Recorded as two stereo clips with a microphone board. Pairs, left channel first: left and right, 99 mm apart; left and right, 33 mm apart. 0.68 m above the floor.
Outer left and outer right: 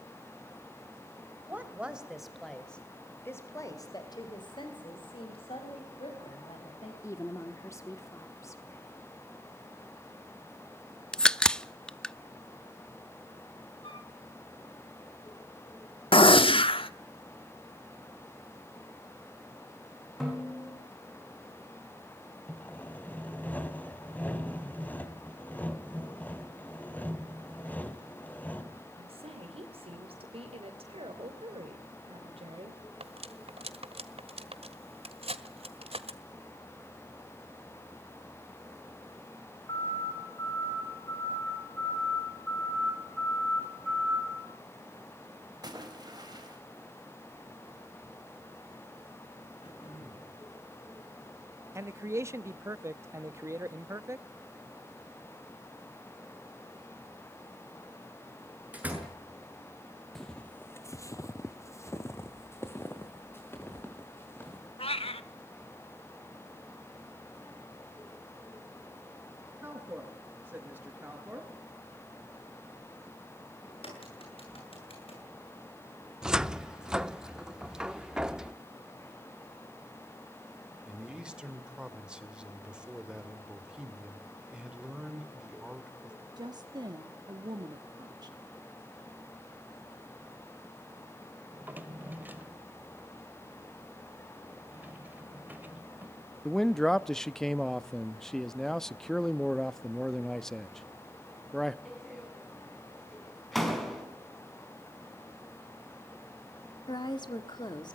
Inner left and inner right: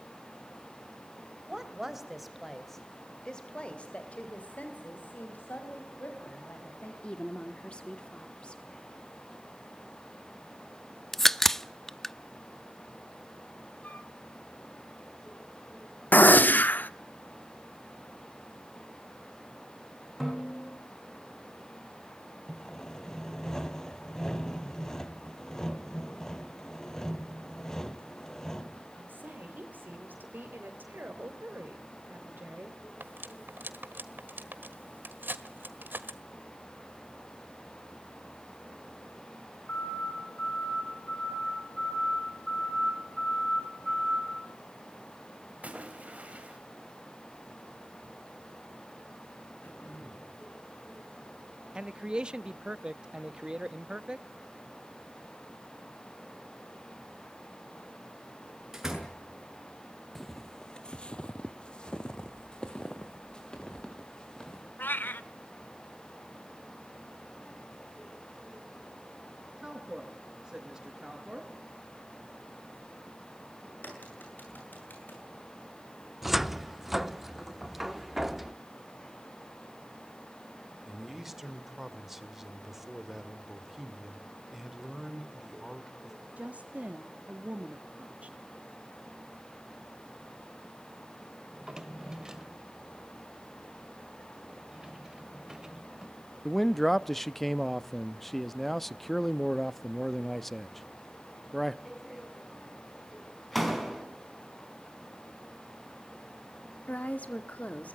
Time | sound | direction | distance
1.5 | a woman speaking | 15° right (ahead or behind) | 3 m
7.0 | a woman speaking | 30° left (ahead or behind) | 1.2 m
11.1 | a crack | 10° left (ahead or behind) | 0.6 m
13.8 | a flute | 55° left (ahead or behind) | 1.9 m
16.1 | a gunshot | 65° left (ahead or behind) | 1.0 m
20.2 | a snare drum | 5° left (ahead or behind) | 9 m
22.5 | sawing | 15° left (ahead or behind) | 1.2 m
29.0 | a woman speaking | 75° right (ahead or behind) | 2.5 m
33.0 | cutlery clinking | 85° right | 1.5 m
39.7 | a siren | 50° left (ahead or behind) | 5.5 m
45.6 | a splash | 45° right (ahead or behind) | 3.5 m
49.6 | throat clearing | 75° left (ahead or behind) | 9 m
51.8 | a man speaking | 30° right (ahead or behind) | 0.5 m
58.7 | a door slam | 15° right (ahead or behind) | 6.5 m
60.1 | footsteps | centre (ahead or behind) | 1.0 m
64.8 | a cat meowing | 75° left (ahead or behind) | 1.0 m
69.6 | a woman speaking | 20° right (ahead or behind) | 8.5 m
73.7 | a crack | 70° left (ahead or behind) | 9 m
76.2 | a cupboard door | 10° right (ahead or behind) | 0.6 m
80.9 | a man speaking | 10° right (ahead or behind) | 1.9 m
86.4 | a woman speaking | 45° right (ahead or behind) | 1.3 m
91.5 | a drawer | 20° right (ahead or behind) | 1.6 m
96.5 | a man speaking | 5° left (ahead or behind) | 0.6 m
101.8 | a door slam | centre (ahead or behind) | 4.5 m
106.9 | a woman speaking | 50° left (ahead or behind) | 1.9 m